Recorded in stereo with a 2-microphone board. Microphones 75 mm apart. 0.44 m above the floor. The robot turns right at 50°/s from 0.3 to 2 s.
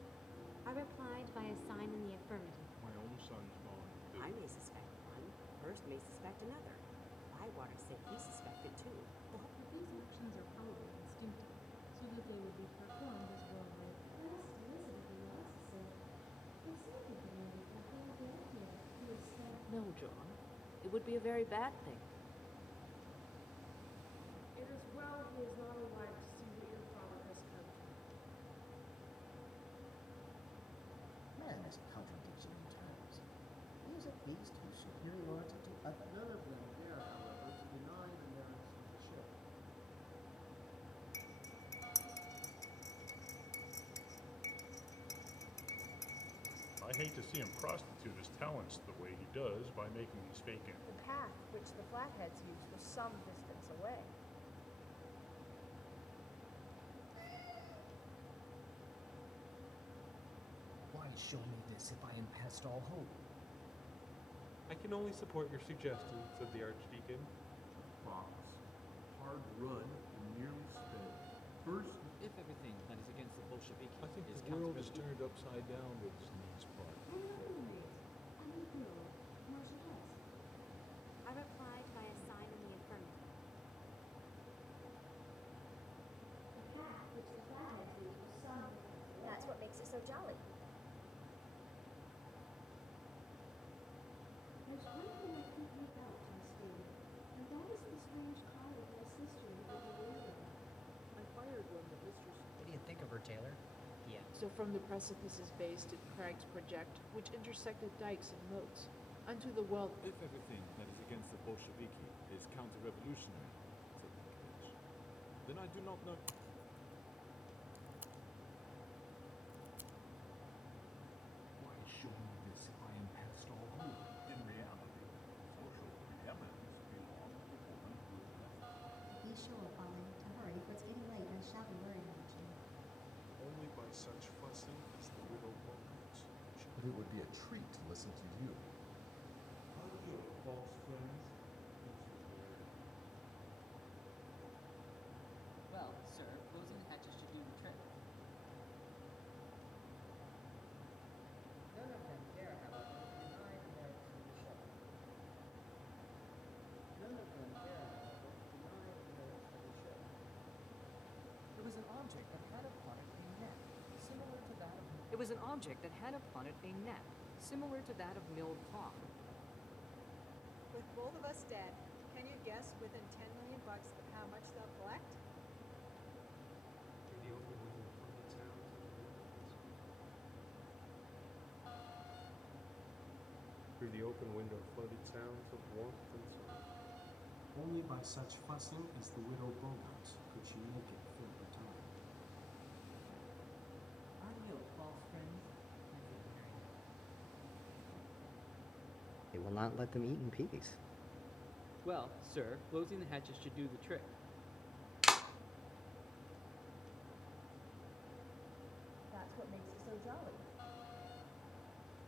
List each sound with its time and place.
0.7 s a woman speaking: 55° right, 1.2 m; by 2.7 s 10° left, 1.2 m
2.8 s a man speaking: 15° right (ahead or behind), 1.1 m
4.2 s a woman speaking: 35° right (ahead or behind), 1.4 m
9.6 s a woman speaking: 45° left (ahead or behind), 6 m
14.0 s a woman speaking: 75° right (ahead or behind), 6.5 m
19.7 s a woman speaking: 25° left (ahead or behind), 1.0 m
24.6 s a woman speaking: 25° left (ahead or behind), 7.5 m
31.4 s a man speaking: 65° left (ahead or behind), 2.5 m
36.1 s a man speaking: 80° right, 4 m
41.1 s cutlery clinking: 50° left (ahead or behind), 2.5 m
46.8 s a man speaking: 15° left (ahead or behind), 1.4 m
50.9 s a woman speaking: 45° left (ahead or behind), 1.5 m
57.1 s a cat meowing: 60° right (ahead or behind), 9.5 m
60.9 s a man speaking: 60° right (ahead or behind), 2 m
64.7 s a man speaking: 5° left (ahead or behind), 1.7 m
67.8 s a man speaking: 35° right (ahead or behind), 4 m
72.2 s a man speaking: 15° left (ahead or behind), 0.8 m
74.0 s a man speaking: centre (ahead or behind), 1.1 m
77.1 s a woman speaking: 45° left (ahead or behind), 3.5 m
81.2 s a woman speaking: 35° left (ahead or behind), 1.7 m
86.5 s a woman speaking: 80° right, 8.5 m
89.2 s a woman speaking: 40° right (ahead or behind), 2.5 m
94.7 s a woman speaking: 40° left (ahead or behind), 5 m
101.2 s a woman speaking: 30° right (ahead or behind), 0.9 m
102.6 s a man speaking: 5° left (ahead or behind), 2 m
104.3 s a woman speaking: 15° right (ahead or behind), 1.3 m
110.0 s a man speaking: 30° left (ahead or behind), 0.9 m
116.3 s scissors: 30° right (ahead or behind), 0.9 m
121.6 s a man speaking: 25° left (ahead or behind), 3 m
124.3 s a man speaking: 40° left (ahead or behind), 2.5 m
129.1 s a woman speaking: 60° right (ahead or behind), 5 m
133.4 s a man speaking: 5° left (ahead or behind), 1.7 m
136.8 s a man speaking: 60° right (ahead or behind), 2 m
139.7 s a man speaking: 50° right (ahead or behind), 9 m
145.7 s a man speaking: 70° left (ahead or behind), 3 m
151.7 s a man speaking: 25° right (ahead or behind), 8 m
156.9 s a man speaking: 30° left (ahead or behind), 7 m
161.6 s a man speaking: 55° right (ahead or behind), 2.5 m
165.1 s a man speaking: 5° left (ahead or behind), 0.8 m
170.7 s a woman speaking: 35° right (ahead or behind), 1.4 m
177.1 s a man speaking: 5° right (ahead or behind), 4 m
183.8 s a man speaking: 30° right (ahead or behind), 1.5 m
187.6 s a man speaking: 75° right (ahead or behind), 3 m
194.2 s a man speaking: 45° right (ahead or behind), 3 m
199.3 s a man speaking: 20° left (ahead or behind), 0.7 m
201.8 s a man speaking: 15° right (ahead or behind), 0.8 m
205.0 s a clap: 5° right (ahead or behind), 0.7 m
209.1 s a woman speaking: 40° right (ahead or behind), 2.5 m